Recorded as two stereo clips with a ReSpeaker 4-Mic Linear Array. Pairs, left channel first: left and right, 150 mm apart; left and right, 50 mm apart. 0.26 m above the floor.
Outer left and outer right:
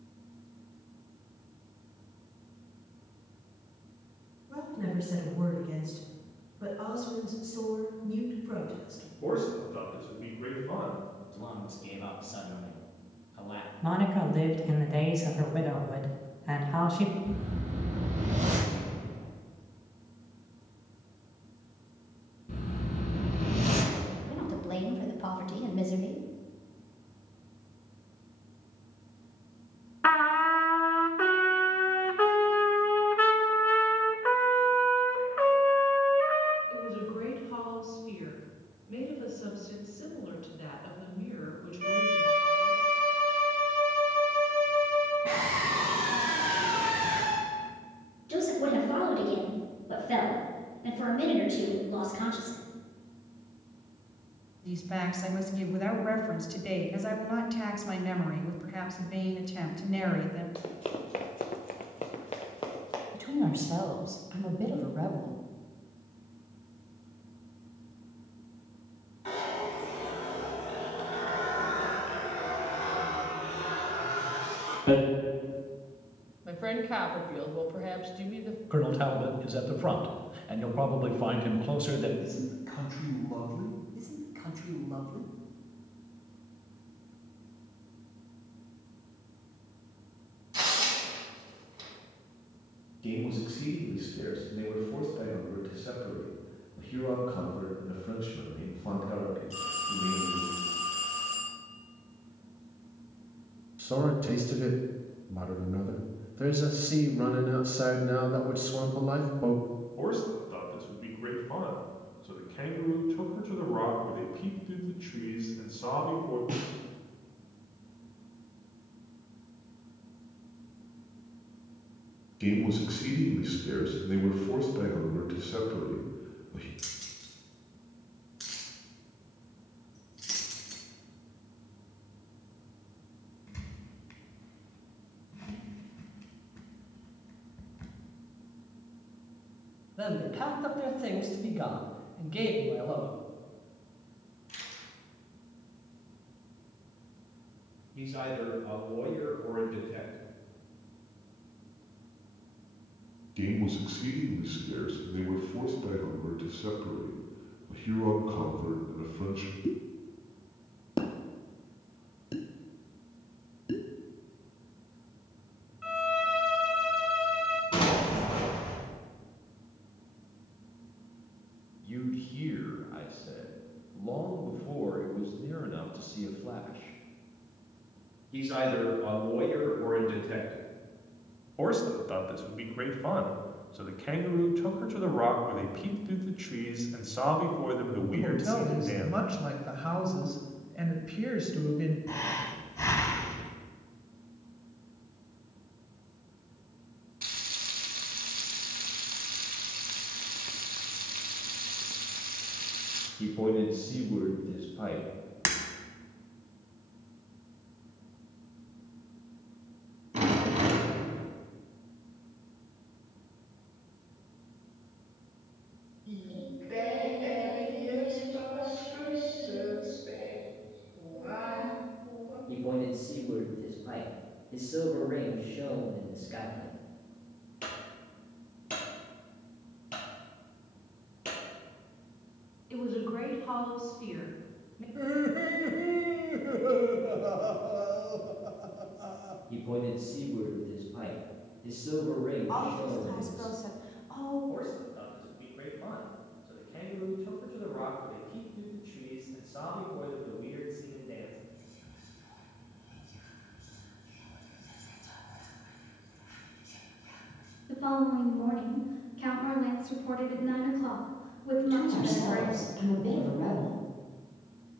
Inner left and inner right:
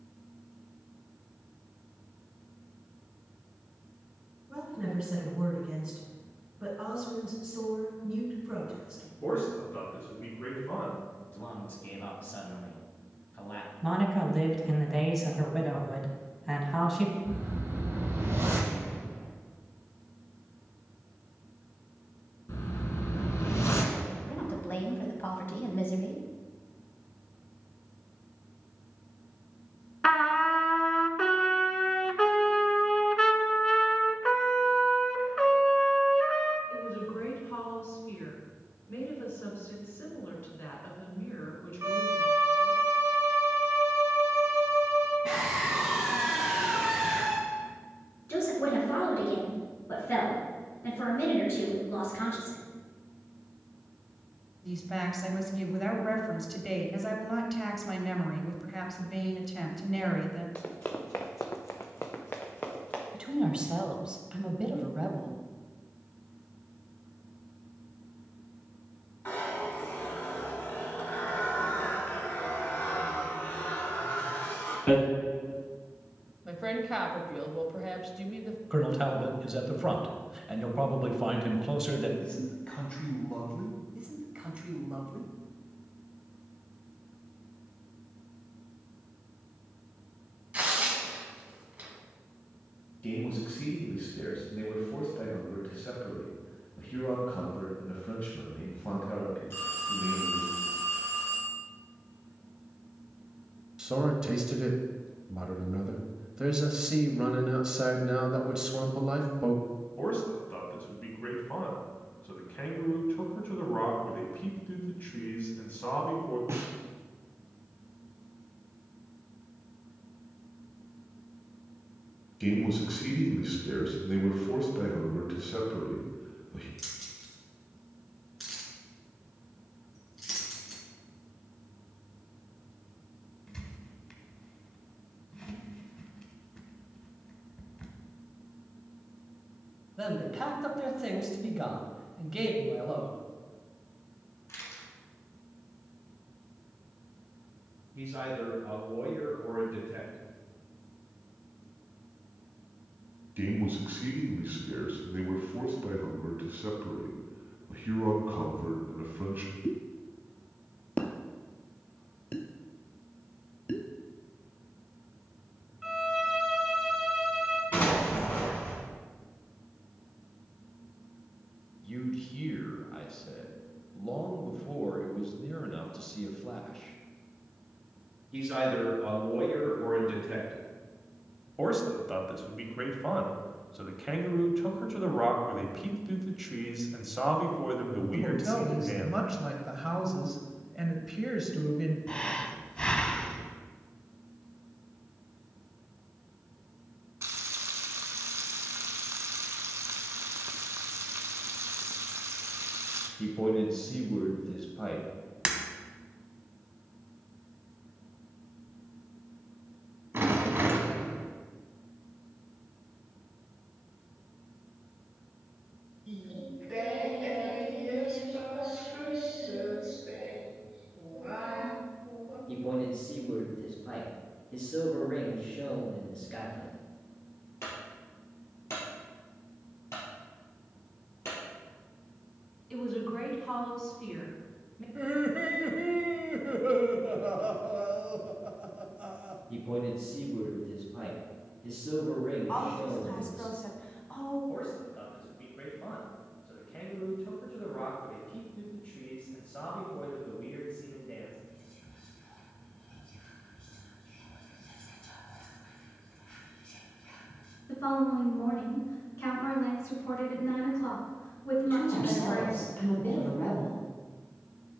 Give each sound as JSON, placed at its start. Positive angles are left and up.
{"t": 4.5, "sound": "a woman speaking", "side_deg": -20, "distance_m": 3.5}
{"t": 9.2, "sound": "a man speaking", "side_deg": 55, "distance_m": 3.0}
{"t": 11.3, "sound": "a man speaking", "side_deg": 45, "distance_m": 2.0}
{"t": 13.8, "sound": "a man speaking", "side_deg": 0, "distance_m": 1.6}
{"t": 17.2, "sound": "a whoosh", "side_deg": -55, "distance_m": 1.9}
{"t": 22.5, "sound": "a whoosh", "side_deg": 70, "distance_m": 1.1}
{"t": 24.3, "sound": "a woman speaking", "side_deg": 45, "distance_m": 1.5}
{"t": 30.0, "sound": "a trumpet", "side_deg": 15, "distance_m": 0.5}
{"t": 36.7, "sound": "a woman speaking", "side_deg": 55, "distance_m": 2.5}
{"t": 41.8, "sound": "a violin", "side_deg": -70, "distance_m": 1.4}
{"t": 45.2, "sound": "a scream", "side_deg": -15, "distance_m": 2.0}
{"t": 48.3, "sound": "a woman speaking", "side_deg": 60, "distance_m": 3.0}
{"t": 54.6, "sound": "a woman speaking", "side_deg": 0, "distance_m": 1.1}
{"t": 60.5, "sound": "running footsteps", "side_deg": 35, "distance_m": 1.4}
{"t": 63.1, "sound": "a woman speaking", "side_deg": -20, "distance_m": 1.0}
{"t": 69.2, "sound": "a zipper", "side_deg": 50, "distance_m": 1.5}
{"t": 74.9, "sound": "hammering", "side_deg": 25, "distance_m": 2.5}
{"t": 76.5, "sound": "a woman speaking", "side_deg": -5, "distance_m": 0.9}
{"t": 78.7, "sound": "a man speaking", "side_deg": -10, "distance_m": 1.0}
{"t": 82.2, "sound": "a man speaking", "side_deg": 25, "distance_m": 1.2}
{"t": 84.0, "sound": "a man speaking", "side_deg": -25, "distance_m": 1.1}
{"t": 90.5, "sound": "tearing paper", "side_deg": -30, "distance_m": 2.0}
{"t": 93.0, "sound": "a man speaking", "side_deg": 35, "distance_m": 1.4}
{"t": 99.5, "sound": "a phone ringing", "side_deg": 55, "distance_m": 1.8}
{"t": 103.8, "sound": "a man speaking", "side_deg": -15, "distance_m": 0.9}
{"t": 110.0, "sound": "a man speaking", "side_deg": 35, "distance_m": 1.8}
{"t": 116.5, "sound": "a snare drum", "side_deg": -65, "distance_m": 1.7}
{"t": 122.4, "sound": "a man speaking", "side_deg": 0, "distance_m": 1.5}
{"t": 126.8, "sound": "keys jangling", "side_deg": 0, "distance_m": 2.5}
{"t": 133.5, "sound": "a squeak", "side_deg": 20, "distance_m": 1.3}
{"t": 140.0, "sound": "a man speaking", "side_deg": -10, "distance_m": 1.4}
{"t": 144.5, "sound": "a camera shutter", "side_deg": 65, "distance_m": 1.7}
{"t": 147.9, "sound": "a man speaking", "side_deg": -55, "distance_m": 2.0}
{"t": 153.4, "sound": "a man speaking", "side_deg": -40, "distance_m": 1.3}
{"t": 159.6, "sound": "a pop", "side_deg": 35, "distance_m": 0.8}
{"t": 165.8, "sound": "a violin", "side_deg": -5, "distance_m": 1.0}
{"t": 167.7, "sound": "an explosion", "side_deg": 35, "distance_m": 2.0}
{"t": 171.8, "sound": "a man speaking", "side_deg": 15, "distance_m": 0.9}
{"t": 178.3, "sound": "a man speaking", "side_deg": -10, "distance_m": 3.5}
{"t": 181.6, "sound": "a man speaking", "side_deg": 0, "distance_m": 1.1}
{"t": 188.1, "sound": "a woman speaking", "side_deg": -5, "distance_m": 1.1}
{"t": 192.1, "sound": "breathing", "side_deg": 20, "distance_m": 0.5}
{"t": 197.2, "sound": "frying", "side_deg": -75, "distance_m": 0.6}
{"t": 203.2, "sound": "a man speaking", "side_deg": 10, "distance_m": 1.0}
{"t": 205.4, "sound": "breaking glass", "side_deg": -15, "distance_m": 1.0}
{"t": 210.1, "sound": "a rattle", "side_deg": -55, "distance_m": 1.3}
{"t": 216.1, "sound": "singing", "side_deg": -10, "distance_m": 3.0}
{"t": 222.5, "sound": "a man speaking", "side_deg": 15, "distance_m": 3.5}
{"t": 227.6, "sound": "a clunk", "side_deg": 65, "distance_m": 3.5}
{"t": 232.7, "sound": "a woman speaking", "side_deg": 10, "distance_m": 2.5}
{"t": 234.9, "sound": "laughter", "side_deg": -25, "distance_m": 1.0}
{"t": 239.5, "sound": "a man speaking", "side_deg": 5, "distance_m": 2.0}
{"t": 242.5, "sound": "a woman speaking", "side_deg": 30, "distance_m": 1.7}
{"t": 244.5, "sound": "a man speaking", "side_deg": 30, "distance_m": 1.5}
{"t": 251.4, "sound": "whispering", "side_deg": 20, "distance_m": 2.5}
{"t": 257.7, "sound": "a woman speaking", "side_deg": 65, "distance_m": 3.0}
{"t": 261.6, "sound": "a woman speaking", "side_deg": 50, "distance_m": 2.5}